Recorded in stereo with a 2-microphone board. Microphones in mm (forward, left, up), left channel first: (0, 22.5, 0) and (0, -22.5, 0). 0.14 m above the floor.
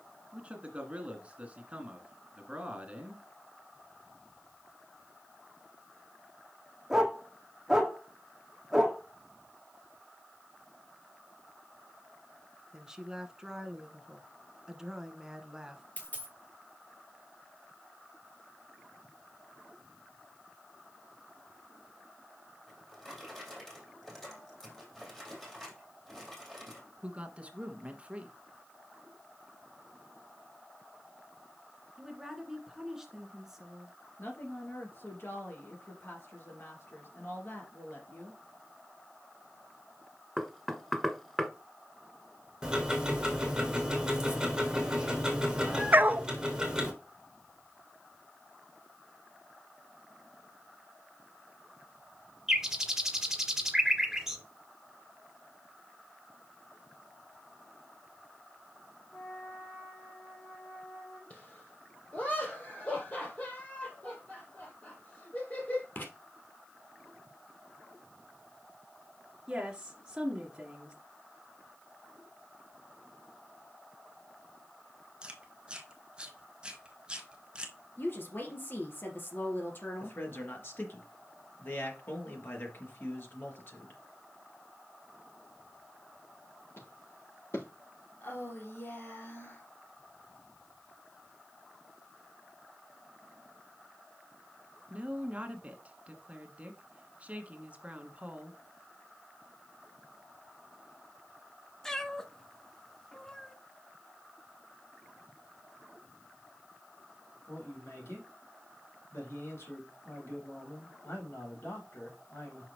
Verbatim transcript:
Which of the Gavrilovs does he come of? The broad, eh? Then she laughed dryly a little, a dry, mad laugh. Who got this room rent-free? I would rather be punished than consoled. Nothing on earth so jolly if your pastors and masters and all that will let you. Yes, some new things. You just wait and see, said the slow little turtle. The threads are not sticky. They act only by their confused multitude. Oh, yeah. No, not a bit, declared Dick, shaking his brown poll. Won't you make it? But he answered, my good woman, I'm not a doctor. I'm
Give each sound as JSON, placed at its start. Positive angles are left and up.
{"t": 0.3, "sound": "a man speaking", "side_deg": -30, "distance_m": 1.9}
{"t": 6.9, "sound": "a dog barking", "side_deg": -10, "distance_m": 2.0}
{"t": 12.7, "sound": "a woman speaking", "side_deg": -15, "distance_m": 1.1}
{"t": 16.0, "sound": "a dropped coin", "side_deg": 35, "distance_m": 1.8}
{"t": 22.7, "sound": "a drawer", "side_deg": 5, "distance_m": 3.0}
{"t": 27.0, "sound": "a woman speaking", "side_deg": -30, "distance_m": 1.2}
{"t": 32.0, "sound": "a woman speaking", "side_deg": -10, "distance_m": 1.4}
{"t": 34.2, "sound": "a woman speaking", "side_deg": 55, "distance_m": 3.0}
{"t": 40.4, "sound": "knocking", "side_deg": 5, "distance_m": 1.3}
{"t": 42.6, "sound": "ticking", "side_deg": -15, "distance_m": 2.5}
{"t": 45.9, "sound": "a dog barking", "side_deg": -45, "distance_m": 0.6}
{"t": 52.5, "sound": "a bird", "side_deg": -10, "distance_m": 1.5}
{"t": 59.1, "sound": "a flute", "side_deg": 65, "distance_m": 5.0}
{"t": 61.3, "sound": "laughter", "side_deg": 35, "distance_m": 3.5}
{"t": 66.0, "sound": "writing", "side_deg": 55, "distance_m": 1.9}
{"t": 69.5, "sound": "a woman speaking", "side_deg": -15, "distance_m": 2.0}
{"t": 75.2, "sound": "chewing", "side_deg": -20, "distance_m": 1.1}
{"t": 78.0, "sound": "a woman speaking", "side_deg": 50, "distance_m": 2.0}
{"t": 80.0, "sound": "a man speaking", "side_deg": 55, "distance_m": 3.0}
{"t": 86.8, "sound": "footsteps", "side_deg": 70, "distance_m": 4.0}
{"t": 88.2, "sound": "a woman speaking", "side_deg": 55, "distance_m": 3.0}
{"t": 94.9, "sound": "a woman speaking", "side_deg": -35, "distance_m": 1.2}
{"t": 101.8, "sound": "a cat meowing", "side_deg": 10, "distance_m": 0.8}
{"t": 107.5, "sound": "a man speaking", "side_deg": 70, "distance_m": 5.0}